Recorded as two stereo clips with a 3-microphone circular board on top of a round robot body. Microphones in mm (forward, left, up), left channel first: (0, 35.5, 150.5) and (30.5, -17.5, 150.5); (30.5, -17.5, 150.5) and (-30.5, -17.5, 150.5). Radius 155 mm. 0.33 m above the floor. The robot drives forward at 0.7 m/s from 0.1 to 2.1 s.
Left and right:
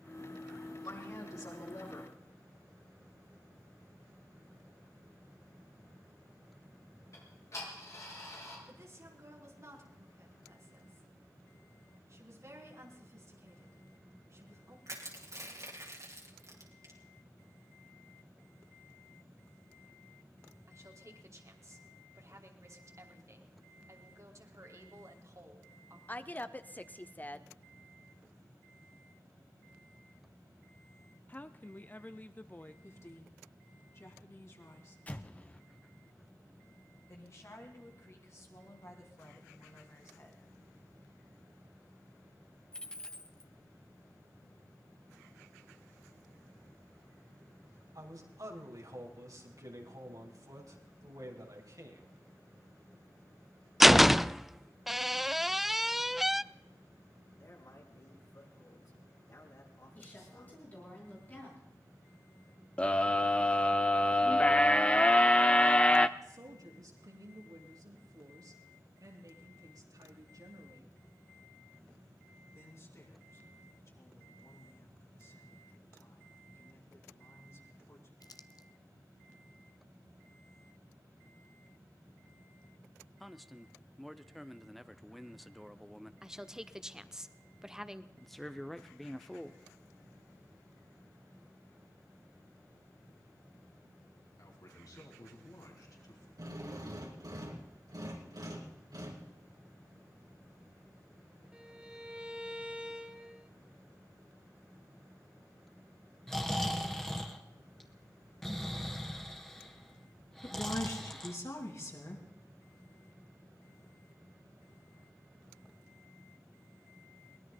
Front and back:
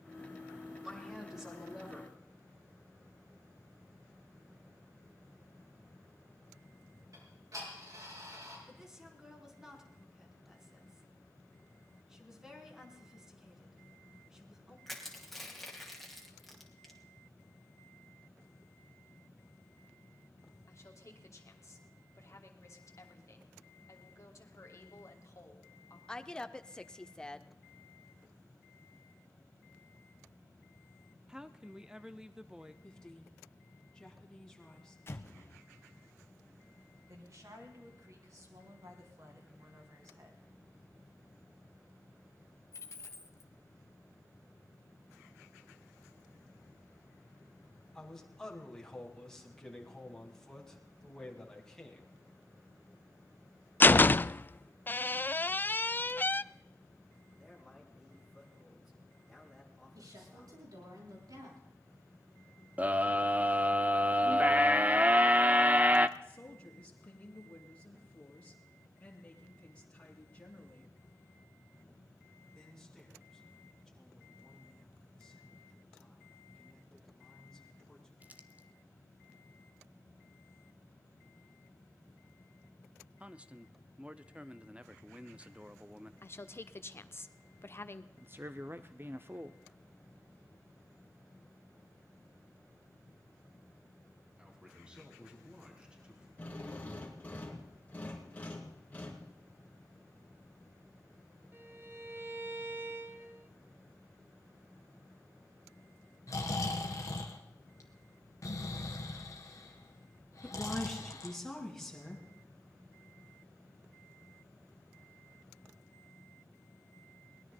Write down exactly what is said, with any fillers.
My hand is on the lever. But this young girl was not a coquette in that sense. She was very unsophisticated. She was open. I shall take the chance, but having risked everything, I will go to her able and whole. I get up at six, he said. How can we ever leave the boy? Fifteen. Japanese rice. Then he shot into a creek swollen by the flood and went over his head. I was utterly hopeless of getting home on foot the way that I came. There might be footholds down that office. He shuffled to the door and looked out. Uh. A soldier is cleaning the windows and floors and making things tidy generally. Then stairs, which only one man could ascend at a time, connected the lines of Portsmouth. Honest and more determined than ever to win this adorable woman. I shall take the chance, but having... And serve you right for being a fool. Alfred himself was obliged to... But why should you be sorry, sir?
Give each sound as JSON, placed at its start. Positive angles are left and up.
{"t": 0.8, "sound": "a woman speaking", "azimuth_deg": 95, "distance_m": 6.5}
{"t": 7.1, "sound": "ticking", "azimuth_deg": 155, "distance_m": 6.5}
{"t": 8.7, "sound": "a woman speaking", "azimuth_deg": -100, "distance_m": 4.5}
{"t": 14.9, "sound": "crushing", "azimuth_deg": -85, "distance_m": 3.5}
{"t": 20.7, "sound": "a woman speaking", "azimuth_deg": -30, "distance_m": 3.0}
{"t": 26.1, "sound": "a woman speaking", "azimuth_deg": 70, "distance_m": 1.2}
{"t": 31.3, "sound": "a woman speaking", "azimuth_deg": 115, "distance_m": 1.0}
{"t": 32.8, "sound": "a woman speaking", "azimuth_deg": 80, "distance_m": 4.0}
{"t": 35.1, "sound": "an explosion", "azimuth_deg": 50, "distance_m": 0.8}
{"t": 37.1, "sound": "a woman speaking", "azimuth_deg": 155, "distance_m": 4.5}
{"t": 42.7, "sound": "a dropped coin", "azimuth_deg": 40, "distance_m": 1.0}
{"t": 48.0, "sound": "a man speaking", "azimuth_deg": -80, "distance_m": 3.5}
{"t": 53.8, "sound": "a door slam", "azimuth_deg": 25, "distance_m": 0.5}
{"t": 57.4, "sound": "a man speaking", "azimuth_deg": 95, "distance_m": 5.0}
{"t": 60.0, "sound": "a woman speaking", "azimuth_deg": 180, "distance_m": 9.0}
{"t": 62.8, "sound": "a scream", "azimuth_deg": 165, "distance_m": 0.8}
{"t": 66.2, "sound": "a woman speaking", "azimuth_deg": -70, "distance_m": 5.5}
{"t": 72.5, "sound": "a man speaking", "azimuth_deg": 85, "distance_m": 5.5}
{"t": 78.2, "sound": "crumpling", "azimuth_deg": 115, "distance_m": 0.7}
{"t": 83.2, "sound": "a man speaking", "azimuth_deg": -150, "distance_m": 0.9}
{"t": 86.2, "sound": "a woman speaking", "azimuth_deg": 15, "distance_m": 1.3}
{"t": 88.2, "sound": "a man speaking", "azimuth_deg": -155, "distance_m": 1.0}
{"t": 94.4, "sound": "a man speaking", "azimuth_deg": 105, "distance_m": 4.0}
{"t": 96.4, "sound": "a drill", "azimuth_deg": -65, "distance_m": 4.5}
{"t": 101.5, "sound": "a violin", "azimuth_deg": -135, "distance_m": 1.6}
{"t": 106.3, "sound": "snoring", "azimuth_deg": 35, "distance_m": 1.7}
{"t": 110.4, "sound": "a woman speaking", "azimuth_deg": 85, "distance_m": 4.5}